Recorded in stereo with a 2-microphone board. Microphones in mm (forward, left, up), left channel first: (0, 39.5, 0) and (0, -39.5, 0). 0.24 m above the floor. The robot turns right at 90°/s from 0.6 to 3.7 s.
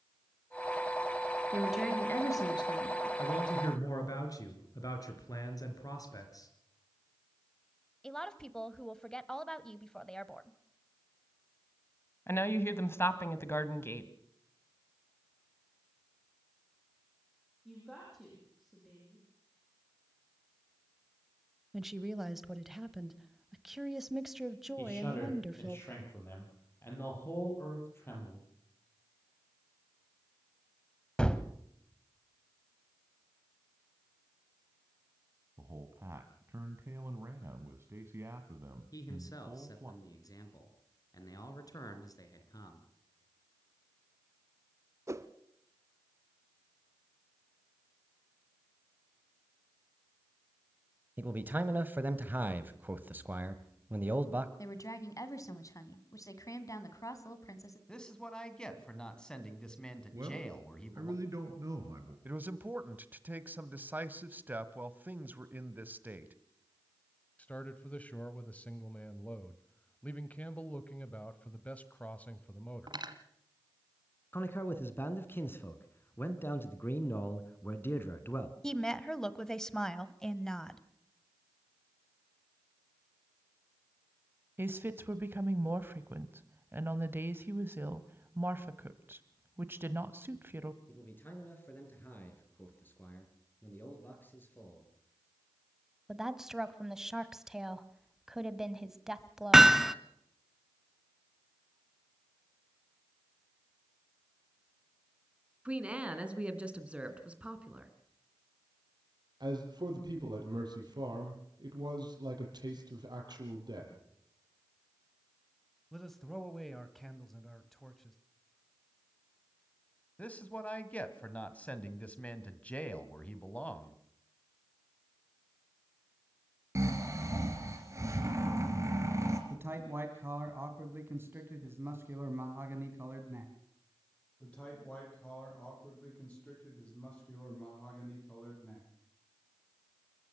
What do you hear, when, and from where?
1.5 s a woman speaking: 25° right, 4 m; by 3.1 s 115° left, 4 m
3.2 s a man speaking: 85° left, 4.5 m; by 6.5 s 130° left, 4.5 m
8.0 s a woman speaking: 10° left (ahead or behind), 0.9 m
12.3 s a woman speaking: 30° left (ahead or behind), 1.4 m
17.6 s a woman speaking: 5° left (ahead or behind), 9.5 m
21.7 s a woman speaking: 5° right (ahead or behind), 1.1 m
24.8 s a man speaking: 30° left (ahead or behind), 7 m
31.2 s a gunshot: 10° left (ahead or behind), 1.2 m
35.6 s a man speaking: 30° right (ahead or behind), 1.5 m
38.9 s a man speaking: 50° left (ahead or behind), 3 m
45.1 s a whoosh: 40° right (ahead or behind), 0.9 m
51.2 s a man speaking: 25° right (ahead or behind), 1.3 m
54.6 s a woman speaking: 45° left (ahead or behind), 2 m
57.9 s a man speaking: 10° left (ahead or behind), 2.5 m
60.1 s a man speaking: 45° right (ahead or behind), 3 m
62.2 s a man speaking: 20° right (ahead or behind), 1.1 m
67.4 s a man speaking: 20° left (ahead or behind), 1.0 m
72.9 s cutlery clinking: 65° right (ahead or behind), 1.5 m
74.3 s a man speaking: 25° left (ahead or behind), 1.9 m
78.6 s a woman speaking: 5° left (ahead or behind), 1.0 m
84.6 s a woman speaking: 25° right (ahead or behind), 1.2 m
90.9 s a man speaking: 25° left (ahead or behind), 5 m
96.1 s a woman speaking: 5° right (ahead or behind), 1.4 m
99.5 s hammering: 5° right (ahead or behind), 0.8 m
105.7 s a woman speaking: 15° right (ahead or behind), 2.5 m
109.4 s a man speaking: 60° right (ahead or behind), 6 m
115.9 s a man speaking: 5° left (ahead or behind), 1.4 m
120.2 s a man speaking: 20° left (ahead or behind), 1.4 m
126.8 s snoring: 40° right (ahead or behind), 3.5 m
129.5 s a man speaking: 30° right (ahead or behind), 2 m
134.4 s a man speaking: 15° left (ahead or behind), 9.5 m